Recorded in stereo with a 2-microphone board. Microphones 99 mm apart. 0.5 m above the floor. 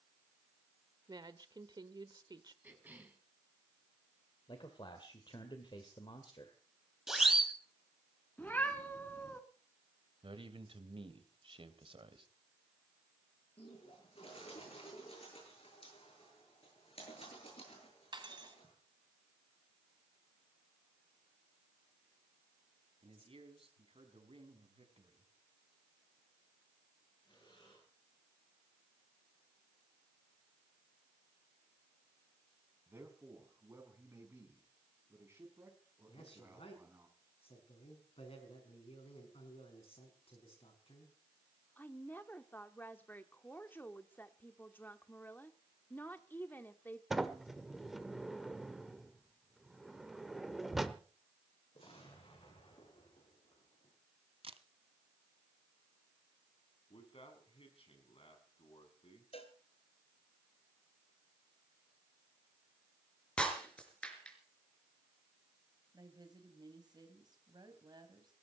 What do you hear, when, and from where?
1.1 s a woman speaking: 45° right (ahead or behind), 1.3 m
2.6 s a cough: 20° right (ahead or behind), 3.5 m
4.5 s a man speaking: 55° left (ahead or behind), 1.9 m
7.1 s a siren: 5° right (ahead or behind), 3 m
8.4 s a cat meowing: 15° left (ahead or behind), 1.6 m
10.2 s a man speaking: 65° right (ahead or behind), 2 m
13.6 s a bird: 80° left, 9 m
18.1 s cutlery clinking: 50° right (ahead or behind), 2.0 m
23.0 s a man speaking: 75° right (ahead or behind), 3.5 m
27.2 s breathing: 50° left (ahead or behind), 10 m
32.9 s a man speaking: 25° right (ahead or behind), 4.5 m
36.1 s a man speaking: 75° left (ahead or behind), 6 m
41.8 s a woman speaking: 20° left (ahead or behind), 1.1 m
47.1 s a sliding door: 5° right (ahead or behind), 1.1 m
51.8 s an explosion: 70° left (ahead or behind), 7 m
54.4 s a camera shutter: 75° right (ahead or behind), 0.8 m
56.9 s a man speaking: 75° left (ahead or behind), 4.5 m
59.3 s a cowbell: 80° left, 1.9 m
63.4 s breaking glass: 10° left (ahead or behind), 4 m
65.9 s a woman speaking: 45° right (ahead or behind), 3 m